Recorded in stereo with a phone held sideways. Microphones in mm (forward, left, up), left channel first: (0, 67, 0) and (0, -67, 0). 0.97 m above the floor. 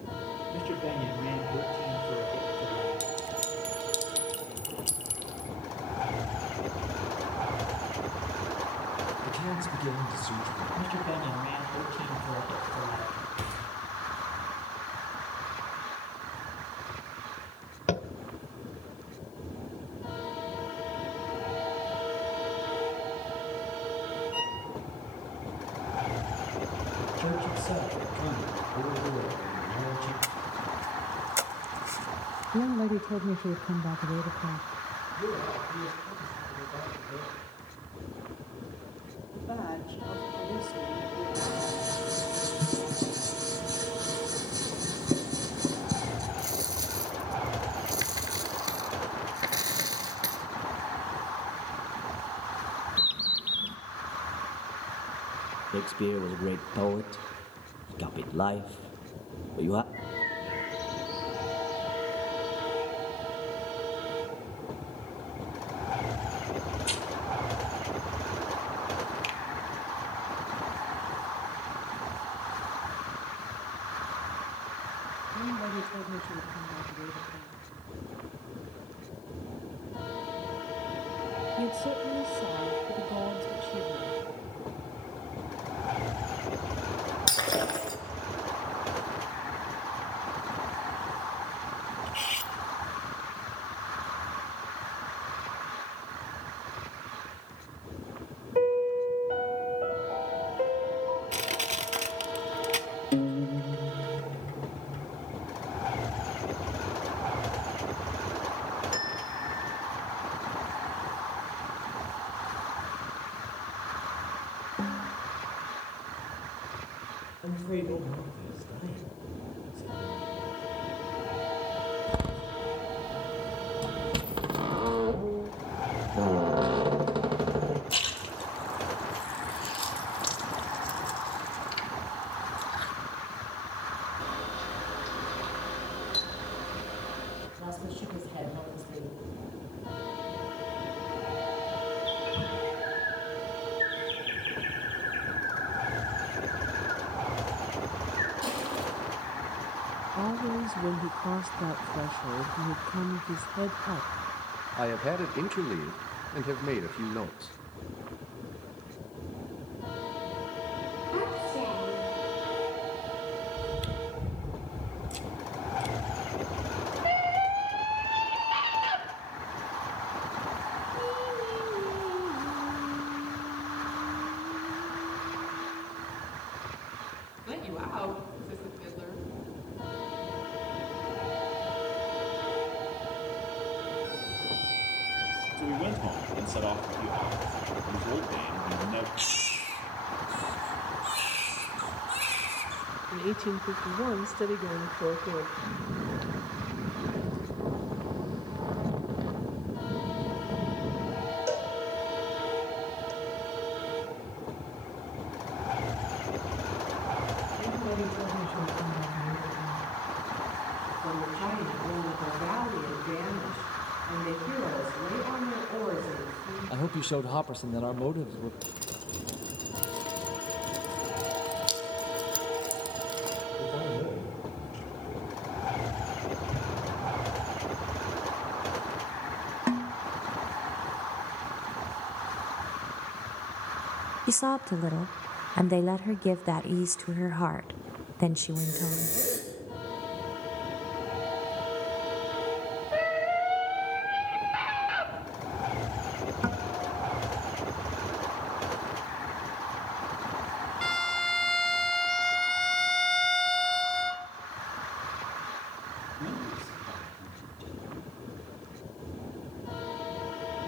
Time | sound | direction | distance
0.5 | a man speaking | 65° left (ahead or behind) | 2.5 m
3.0 | a clink | 70° left (ahead or behind) | 2.0 m
9.2 | a man speaking | 40° left (ahead or behind) | 3.5 m
10.8 | a man speaking | 65° left (ahead or behind) | 6 m
13.4 | a gunshot | 55° right (ahead or behind) | 2.5 m
17.9 | tapping | 65° left (ahead or behind) | 0.6 m
24.3 | a violin | 10° right (ahead or behind) | 5 m
27.0 | a man speaking | 85° left | 6 m
30.2 | breathing | 20° right (ahead or behind) | 0.8 m
32.5 | a woman speaking | 30° right (ahead or behind) | 0.8 m
35.2 | a man speaking | 30° left (ahead or behind) | 5 m
39.3 | a woman speaking | 35° left (ahead or behind) | 3 m
41.4 | scissors | 30° right (ahead or behind) | 2.5 m
46.4 | a dropped coin | 30° right (ahead or behind) | 1.1 m
53.0 | a bird | 10° right (ahead or behind) | 0.8 m
55.7 | a man speaking | 45° left (ahead or behind) | 1.1 m
59.9 | a bird | 35° left (ahead or behind) | 6.5 m
66.8 | tearing paper | 55° left (ahead or behind) | 1.9 m
69.2 | a finger snap | 50° left (ahead or behind) | 1.3 m
75.3 | a woman speaking | 40° left (ahead or behind) | 2 m
81.6 | a woman speaking | 70° right (ahead or behind) | 1.3 m
87.3 | breaking glass | 35° left (ahead or behind) | 2.5 m
92.1 | cutlery clinking | 75° left (ahead or behind) | 1.0 m
98.5 | a piano | 85° right | 3 m
101.3 | crushing | 65° right (ahead or behind) | 1.0 m
103.1 | a guitar | 70° left (ahead or behind) | 1.4 m
108.9 | a bell | 70° left (ahead or behind) | 0.7 m
114.8 | a snare drum | 25° left (ahead or behind) | 0.8 m
117.4 | a man speaking | 75° left (ahead or behind) | 3 m
122.1 | a door slam | 40° right (ahead or behind) | 1.0 m
127.9 | a splash | 45° left (ahead or behind) | 1.9 m
134.2 | a camera shutter | 60° left (ahead or behind) | 2.5 m
137.6 | a woman speaking | 45° right (ahead or behind) | 7.5 m
142.1 | a bird | 40° left (ahead or behind) | 4.5 m
148.4 | crushing | 40° right (ahead or behind) | 8.5 m
150.2 | a woman speaking | 35° right (ahead or behind) | 0.5 m
154.8 | a man speaking | 5° right (ahead or behind) | 1.0 m
161.1 | a child speaking | 45° left (ahead or behind) | 2.5 m
163.6 | chewing | 70° right (ahead or behind) | 1.9 m
167.0 | a scream | 50° right (ahead or behind) | 3.5 m
170.9 | singing | 60° right (ahead or behind) | 1.8 m
177.5 | a woman speaking | 5° right (ahead or behind) | 9.5 m
184.0 | a violin | 20° right (ahead or behind) | 7.5 m
185.6 | a man speaking | 70° right (ahead or behind) | 2.5 m
189.2 | a baby crying | 55° right (ahead or behind) | 3 m
193.1 | a woman speaking | 5° right (ahead or behind) | 1.1 m
195.6 | snoring | 35° right (ahead or behind) | 0.8 m
201.5 | a cowbell | 20° right (ahead or behind) | 4 m
207.6 | a woman speaking | 60° left (ahead or behind) | 5 m
211.0 | a woman speaking | 15° right (ahead or behind) | 10 m
216.7 | a man speaking | 45° left (ahead or behind) | 0.9 m
218.6 | dripping | 40° right (ahead or behind) | 2 m
223.6 | a man speaking | 70° left (ahead or behind) | 4.5 m
226.5 | an explosion | 70° left (ahead or behind) | 5 m
229.7 | a snare drum | 20° right (ahead or behind) | 0.6 m
234.3 | a woman speaking | 20° left (ahead or behind) | 0.6 m
238.6 | a zipper | 25° left (ahead or behind) | 5.5 m
242.9 | a scream | 10° right (ahead or behind) | 4.5 m
246.4 | a guitar | 25° right (ahead or behind) | 1.4 m
250.8 | a violin | 5° left (ahead or behind) | 0.6 m
256.2 | a man speaking | 70° right (ahead or behind) | 9 m